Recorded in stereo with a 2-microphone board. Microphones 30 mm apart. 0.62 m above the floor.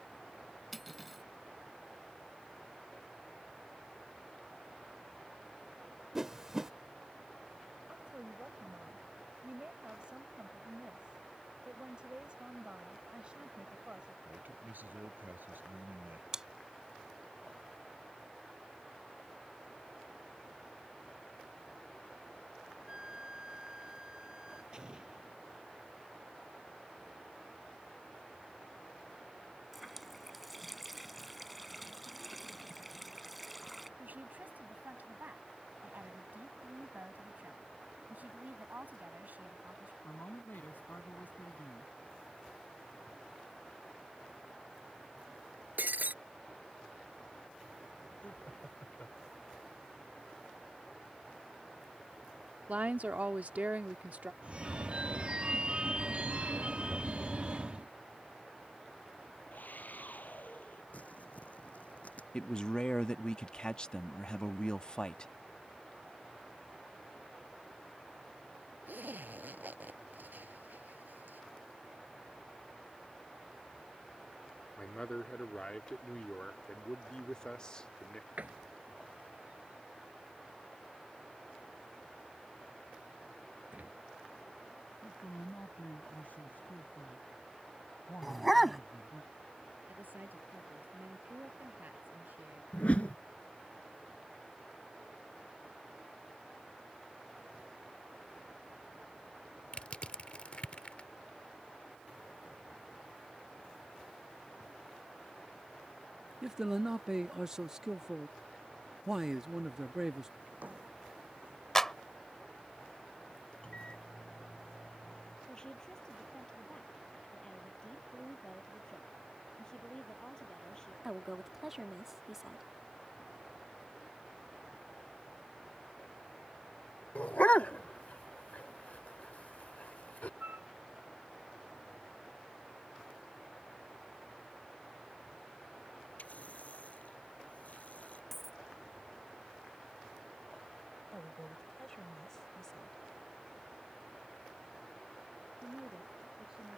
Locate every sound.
0.7 s cutlery clinking: centre (ahead or behind)
6.2 s a whoosh: 15° right (ahead or behind)
7.9 s a woman speaking: 35° right (ahead or behind)
14.2 s a man speaking: 85° right
16.3 s chewing: 20° right (ahead or behind)
22.9 s a flute: 25° right (ahead or behind)
24.7 s an explosion: 25° right (ahead or behind)
29.7 s a running tap: centre (ahead or behind)
34.0 s a woman speaking: 70° right (ahead or behind)
40.0 s a man speaking: 80° left
45.8 s breaking glass: 75° right (ahead or behind)
48.2 s laughter: 60° left (ahead or behind)
52.7 s a woman speaking: 55° right (ahead or behind)
54.4 s a phone ringing: 40° right (ahead or behind)
59.5 s a scream: 70° left (ahead or behind)
60.9 s crumpling: 55° left (ahead or behind)
62.3 s a man speaking: 30° left (ahead or behind)
68.9 s a zipper: 85° right
74.8 s a man speaking: 30° left (ahead or behind)
78.4 s a door slam: 55° right (ahead or behind)
85.0 s a man speaking: 80° left
88.2 s a dog barking: centre (ahead or behind)
89.9 s a woman speaking: 80° right
92.7 s a whoosh: 50° left (ahead or behind)
99.7 s crushing: 40° left (ahead or behind)
106.4 s a man speaking: 20° right (ahead or behind)
110.4 s a drawer: 65° right (ahead or behind)
111.8 s a clap: 15° left (ahead or behind)
113.5 s a microwave: 35° left (ahead or behind)
115.5 s a woman speaking: 25° left (ahead or behind)
121.0 s a woman speaking: 10° right (ahead or behind)
127.2 s a dog barking: 55° left (ahead or behind)
130.4 s a flute: 70° right (ahead or behind)
136.2 s a running tap: 55° left (ahead or behind)
138.3 s a dropped coin: 5° left (ahead or behind)
141.1 s a woman speaking: 20° left (ahead or behind)
145.6 s a woman speaking: 25° right (ahead or behind)